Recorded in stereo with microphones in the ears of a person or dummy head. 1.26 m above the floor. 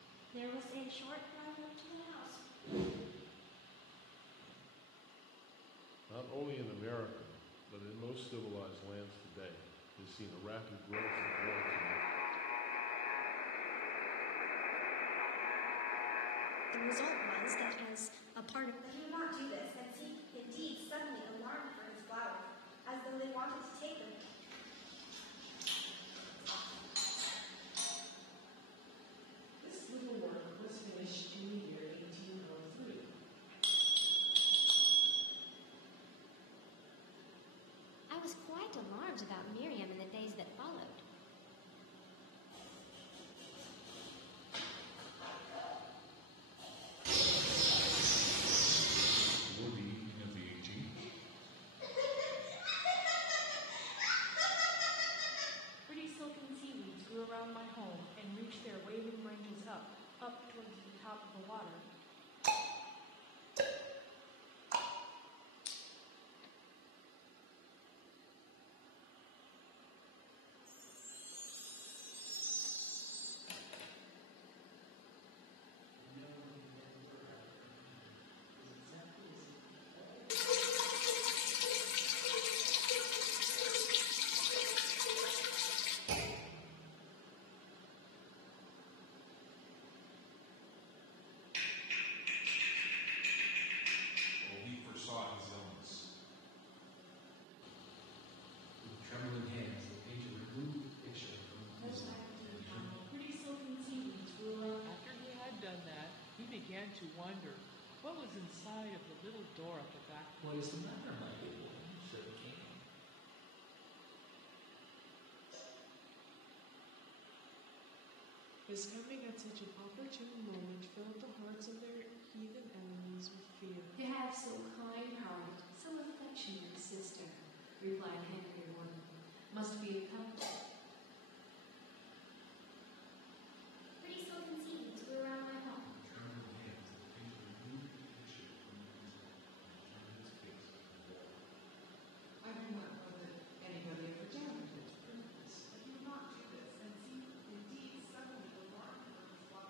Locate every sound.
0.3 s a woman speaking: 40° right (ahead or behind), 0.6 m; by 2.5 s 35° left (ahead or behind), 2.0 m
2.6 s a whoosh: 20° right (ahead or behind), 0.6 m
6.1 s a man speaking: 5° left (ahead or behind), 0.6 m
10.9 s a buzzer: 35° left (ahead or behind), 0.5 m
16.7 s a woman speaking: 70° left (ahead or behind), 0.5 m
18.8 s a woman speaking: 25° left (ahead or behind), 3.5 m
24.2 s chewing: 60° right (ahead or behind), 2 m
26.9 s a doorbell: 10° right (ahead or behind), 2 m
29.6 s a woman speaking: 80° right, 1.6 m
33.6 s a bell: 30° right (ahead or behind), 0.6 m
38.1 s a woman speaking: 65° left (ahead or behind), 0.6 m
42.5 s chopping: 20° left (ahead or behind), 2 m
47.0 s a bird: 40° right (ahead or behind), 1.0 m
49.5 s a man speaking: 40° right (ahead or behind), 0.9 m
51.0 s laughter: 65° left (ahead or behind), 2.5 m
55.9 s a woman speaking: centre (ahead or behind), 0.8 m
62.4 s ticking: 45° right (ahead or behind), 0.7 m
65.7 s crushing: 60° left (ahead or behind), 1.0 m
70.7 s a chime: 10° right (ahead or behind), 0.6 m
73.5 s a drawer: 30° left (ahead or behind), 0.8 m
76.0 s a woman speaking: 60° right (ahead or behind), 2.5 m
80.3 s dripping: 60° left (ahead or behind), 0.6 m
86.1 s a clunk: 60° right (ahead or behind), 1.0 m
91.5 s a clap: 35° right (ahead or behind), 2.5 m
94.4 s a man speaking: 15° right (ahead or behind), 1.9 m
98.8 s a man speaking: centre (ahead or behind), 3 m
101.8 s a woman speaking: 55° right (ahead or behind), 1.8 m
103.1 s a woman speaking: 30° right (ahead or behind), 1.7 m
104.8 s a woman speaking: centre (ahead or behind), 0.6 m
110.4 s a man speaking: 60° right (ahead or behind), 1.2 m
115.5 s a cowbell: 30° left (ahead or behind), 1.1 m
118.7 s a woman speaking: 45° right (ahead or behind), 0.6 m
124.0 s a woman speaking: 80° right, 1.6 m
130.4 s a pop: 35° left (ahead or behind), 3 m
134.0 s a woman speaking: 55° left (ahead or behind), 2.5 m
135.8 s a man speaking: 80° left, 3.5 m
142.4 s a woman speaking: 25° right (ahead or behind), 2.5 m
145.7 s a woman speaking: 5° left (ahead or behind), 1.8 m